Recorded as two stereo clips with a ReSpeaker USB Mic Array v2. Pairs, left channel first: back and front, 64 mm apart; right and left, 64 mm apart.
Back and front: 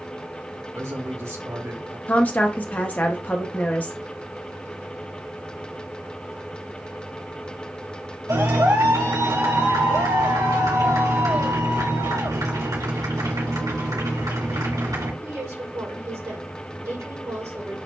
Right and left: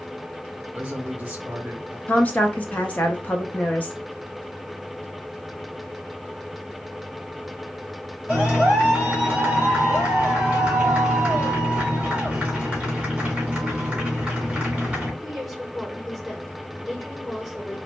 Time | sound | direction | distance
0.8 | a man speaking | 25° left | 1.9 m
2.1 | a woman speaking | 135° right | 0.8 m
8.3 | a clap | 15° left | 2.5 m
15.2 | a woman speaking | straight ahead | 2.5 m